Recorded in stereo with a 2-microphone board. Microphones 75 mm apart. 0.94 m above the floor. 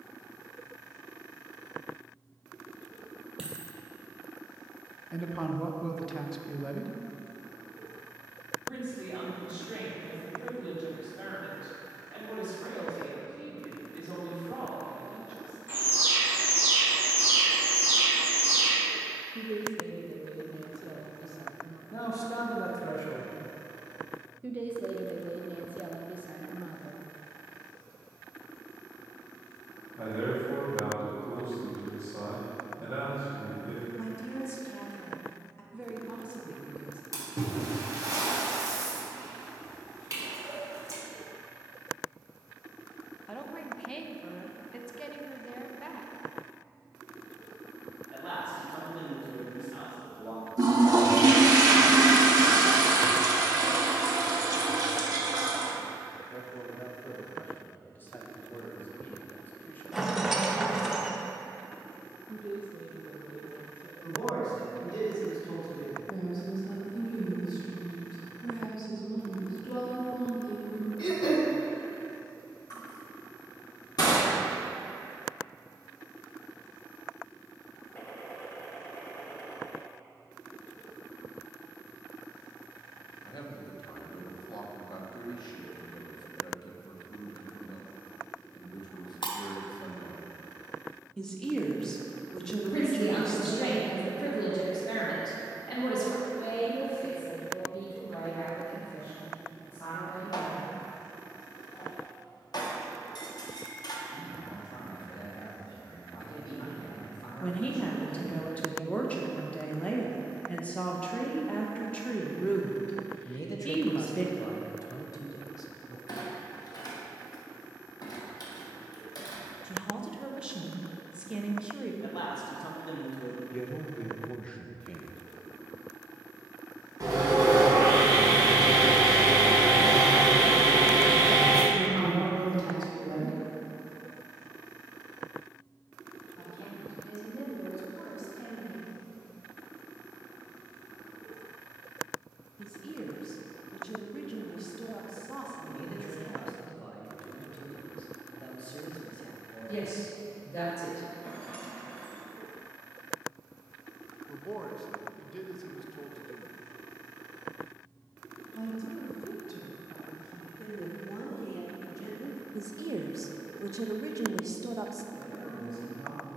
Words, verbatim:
And upon what will the tax be levied? Princely unconstrained with the privilege of experiment, and what is frailty of opinion is only fraud and injustice. He raised later they weighed Nancy out of the sun. Now stand on that threshold. Two days later they weighed Nancy out of the sun and mother. I therefore bowed closely to his side and asked him if, my dearest Catherine, very possibly I don't mind paying for it. It's getting her there and back. At last, he tumbled into his house with block. Therefore, without further question, I decided to order his immediate execution. Two days later, they waited. The boy said he did as he was told to do. Perhaps he was not thinking of the street. Perhaps his mind was dwelling on the his ears, which are princely unconstrained with the privilege of experiment, and what is for the way you will fix it will be to write out the confession, sign away the When he happened to go into the orchard one day later and saw tree after tree ruined, he was big one. He halted her machine, scanning curiously. At last, he tumbled into it. Your only portion, King. His ears, which had originally stood up saucily in the tree house, without serious example. Yes, that's it. For Boris, he did as he was told to do. I didn't think to. Then with one hand, gently, his ears, which had originally stood up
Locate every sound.
3.4 s a dropped coin: 15° right (ahead or behind), 1.1 m
5.1 s a man speaking: 5° left (ahead or behind), 0.5 m
8.7 s a woman speaking: 20° right (ahead or behind), 2 m
15.7 s an alarm: 25° right (ahead or behind), 1.8 m
19.4 s a woman speaking: 55° right (ahead or behind), 0.8 m
21.9 s a man speaking: 50° left (ahead or behind), 0.9 m
24.4 s a woman speaking: 20° right (ahead or behind), 0.6 m
30.0 s a man speaking: 40° right (ahead or behind), 1.6 m
34.0 s a woman speaking: 35° left (ahead or behind), 1.1 m
35.7 s a woman speaking: 15° right (ahead or behind), 1.0 m
37.1 s a splash: 50° right (ahead or behind), 1.4 m
43.3 s a woman speaking: 10° left (ahead or behind), 0.5 m
48.1 s a man speaking: 15° right (ahead or behind), 1.3 m
50.6 s a toilet flushing: 55° right (ahead or behind), 0.9 m
56.3 s a man speaking: 25° left (ahead or behind), 0.7 m
59.9 s a rattle: 5° right (ahead or behind), 0.6 m
62.3 s a woman speaking: 20° right (ahead or behind), 0.7 m
64.0 s a man speaking: 65° left (ahead or behind), 2 m
66.1 s a woman speaking: 65° left (ahead or behind), 1.7 m
71.0 s throat clearing: 80° left, 1.2 m
72.7 s crushing: 60° left (ahead or behind), 1.4 m
78.0 s a gunshot: 30° left (ahead or behind), 1.2 m
83.2 s a man speaking: 70° left (ahead or behind), 0.9 m
89.2 s breaking glass: 75° left (ahead or behind), 0.6 m
91.2 s a woman speaking: 10° left (ahead or behind), 0.8 m
92.7 s a woman speaking: 65° left (ahead or behind), 1.2 m
96.2 s a woman speaking: 35° left (ahead or behind), 2 m
100.3 s dishes clattering: 65° left (ahead or behind), 0.7 m
104.1 s a man speaking: 70° left (ahead or behind), 1.6 m
107.4 s a woman speaking: 20° left (ahead or behind), 0.7 m
113.2 s a man speaking: 50° left (ahead or behind), 0.7 m
116.1 s a clunk: 55° left (ahead or behind), 0.9 m
119.6 s a woman speaking: 15° right (ahead or behind), 0.6 m
122.0 s a man speaking: 60° left (ahead or behind), 0.8 m
123.5 s a man speaking: 15° left (ahead or behind), 0.5 m
127.0 s sawing: 50° right (ahead or behind), 2 m
131.7 s a man speaking: 65° right (ahead or behind), 1.8 m
136.4 s a woman speaking: 40° left (ahead or behind), 1.6 m
142.6 s a woman speaking: 15° left (ahead or behind), 0.8 m
145.7 s a man speaking: 15° left (ahead or behind), 1.0 m
149.7 s a woman speaking: 40° left (ahead or behind), 1.7 m
151.2 s a rattle: 15° left (ahead or behind), 0.8 m
154.3 s a man speaking: 5° left (ahead or behind), 0.6 m
158.5 s a woman speaking: 45° left (ahead or behind), 1.1 m
160.6 s a woman speaking: 45° left (ahead or behind), 1.2 m
162.5 s a woman speaking: 45° right (ahead or behind), 0.5 m
165.1 s a man speaking: 75° right (ahead or behind), 2 m